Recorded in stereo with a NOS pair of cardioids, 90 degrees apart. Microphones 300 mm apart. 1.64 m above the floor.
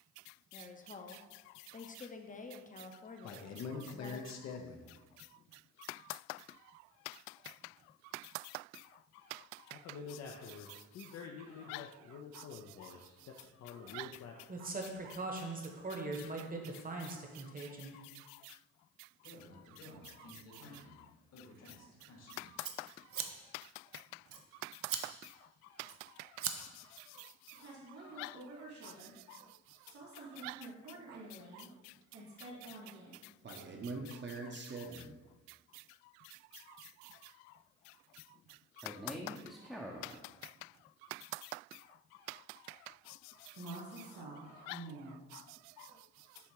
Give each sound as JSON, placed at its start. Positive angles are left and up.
{"t": 0.5, "sound": "a woman speaking", "azimuth_deg": 25, "distance_m": 0.8}
{"t": 3.2, "sound": "a man speaking", "azimuth_deg": 60, "distance_m": 0.8}
{"t": 9.7, "sound": "a man speaking", "azimuth_deg": 55, "distance_m": 0.6}
{"t": 14.5, "sound": "a man speaking", "azimuth_deg": -30, "distance_m": 1.1}
{"t": 19.2, "sound": "a man speaking", "azimuth_deg": 60, "distance_m": 2.0}
{"t": 22.6, "sound": "scissors", "azimuth_deg": -50, "distance_m": 0.6}
{"t": 27.5, "sound": "a woman speaking", "azimuth_deg": -65, "distance_m": 2.0}
{"t": 33.4, "sound": "a man speaking", "azimuth_deg": -40, "distance_m": 0.9}
{"t": 38.8, "sound": "a man speaking", "azimuth_deg": 0, "distance_m": 0.7}
{"t": 43.5, "sound": "a woman speaking", "azimuth_deg": -60, "distance_m": 2.0}